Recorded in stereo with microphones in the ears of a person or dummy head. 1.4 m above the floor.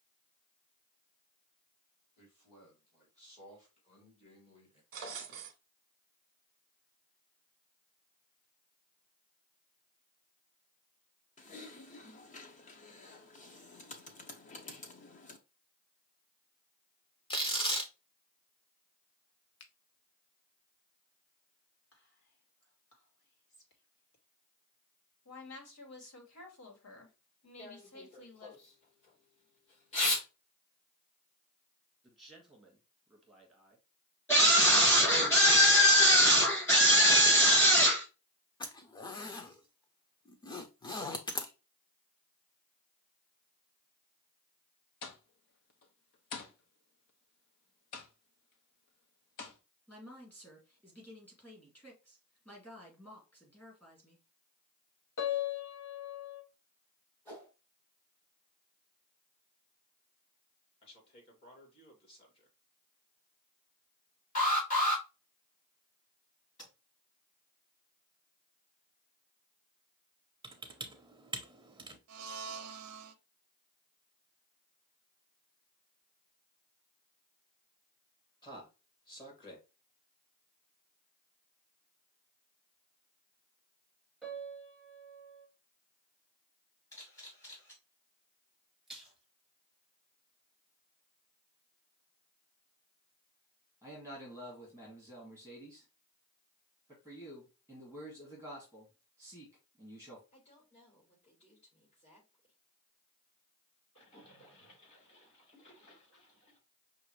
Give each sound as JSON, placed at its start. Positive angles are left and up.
{"t": 2.2, "sound": "a man speaking", "side_deg": 30, "distance_m": 3.0}
{"t": 4.9, "sound": "a drawer", "side_deg": -45, "distance_m": 1.0}
{"t": 11.4, "sound": "typing on a keyboard", "side_deg": 35, "distance_m": 0.6}
{"t": 17.3, "sound": "tearing paper", "side_deg": 20, "distance_m": 0.6}
{"t": 19.6, "sound": "a finger snap", "side_deg": 70, "distance_m": 0.6}
{"t": 21.9, "sound": "whispering", "side_deg": 65, "distance_m": 1.8}
{"t": 25.2, "sound": "a woman speaking", "side_deg": 80, "distance_m": 1.7}
{"t": 27.6, "sound": "tearing paper", "side_deg": 35, "distance_m": 3.0}
{"t": 32.0, "sound": "a man speaking", "side_deg": 0, "distance_m": 1.4}
{"t": 34.3, "sound": "a scream", "side_deg": 10, "distance_m": 2.5}
{"t": 38.6, "sound": "a zipper", "side_deg": 20, "distance_m": 0.5}
{"t": 45.0, "sound": "an alarm clock", "side_deg": 45, "distance_m": 0.7}
{"t": 49.9, "sound": "a woman speaking", "side_deg": 10, "distance_m": 2.0}
{"t": 55.2, "sound": "a piano", "side_deg": 65, "distance_m": 0.8}
{"t": 57.2, "sound": "a whoosh", "side_deg": 10, "distance_m": 1.8}
{"t": 60.8, "sound": "a man speaking", "side_deg": 30, "distance_m": 2.5}
{"t": 64.3, "sound": "an alarm", "side_deg": 40, "distance_m": 2.5}
{"t": 66.6, "sound": "tapping", "side_deg": 20, "distance_m": 3.5}
{"t": 70.4, "sound": "typing on a keyboard", "side_deg": -25, "distance_m": 0.6}
{"t": 72.1, "sound": "a blender", "side_deg": -85, "distance_m": 0.6}
{"t": 78.4, "sound": "a man speaking", "side_deg": 25, "distance_m": 2.0}
{"t": 84.2, "sound": "a piano", "side_deg": 5, "distance_m": 1.9}
{"t": 86.9, "sound": "a camera shutter", "side_deg": 15, "distance_m": 2.5}
{"t": 88.9, "sound": "a splash", "side_deg": 0, "distance_m": 1.2}
{"t": 93.8, "sound": "a man speaking", "side_deg": 10, "distance_m": 1.8}
{"t": 100.3, "sound": "a woman speaking", "side_deg": 40, "distance_m": 3.5}
{"t": 104.0, "sound": "a splash", "side_deg": 40, "distance_m": 3.5}